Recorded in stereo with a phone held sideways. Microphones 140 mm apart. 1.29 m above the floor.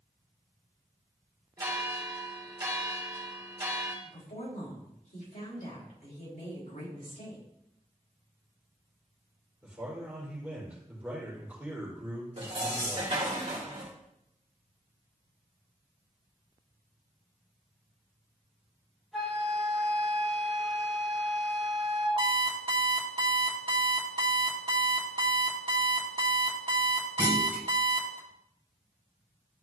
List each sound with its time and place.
1.6 s a bell: 25° right (ahead or behind), 3 m
4.0 s a woman speaking: 75° left (ahead or behind), 3.5 m
9.6 s a man speaking: 10° right (ahead or behind), 3 m
12.4 s dishes clattering: 50° right (ahead or behind), 2.0 m
19.1 s a flute: 5° left (ahead or behind), 3 m
22.2 s an alarm clock: 40° right (ahead or behind), 1.6 m
27.2 s a clunk: 10° right (ahead or behind), 1.0 m